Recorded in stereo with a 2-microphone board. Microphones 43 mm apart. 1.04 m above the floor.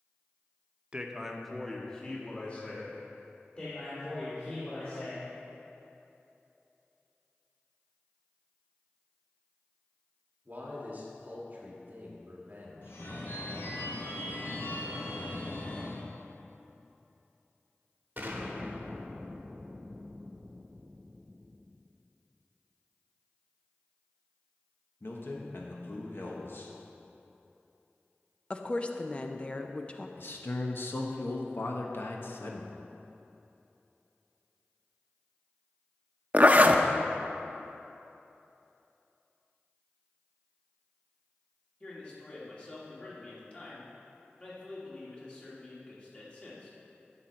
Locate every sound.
0.9 s a man speaking: 25° right (ahead or behind), 0.8 m; by 3.0 s 35° left (ahead or behind), 2.5 m
3.6 s a man speaking: 25° left (ahead or behind), 2.5 m
10.4 s a man speaking: 45° right (ahead or behind), 1.7 m
12.8 s a phone ringing: 60° left (ahead or behind), 1.3 m
18.2 s an explosion: 45° right (ahead or behind), 1.3 m
25.0 s a man speaking: 55° left (ahead or behind), 1.5 m
28.5 s a woman speaking: 25° left (ahead or behind), 0.6 m
30.2 s a man speaking: 55° left (ahead or behind), 1.1 m
36.3 s a zipper: 35° right (ahead or behind), 0.5 m
41.8 s a man speaking: 30° left (ahead or behind), 2.5 m